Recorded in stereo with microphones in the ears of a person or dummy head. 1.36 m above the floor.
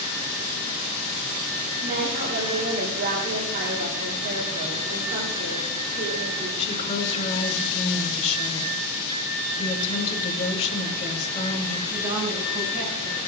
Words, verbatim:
She closed her eyes again with a shudder. The attempted devotion of Gaston had put on her coquette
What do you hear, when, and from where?
1.8 s a woman speaking: 30° right (ahead or behind), 3 m
6.6 s a woman speaking: 40° left (ahead or behind), 3 m
11.9 s a woman speaking: 15° right (ahead or behind), 6.5 m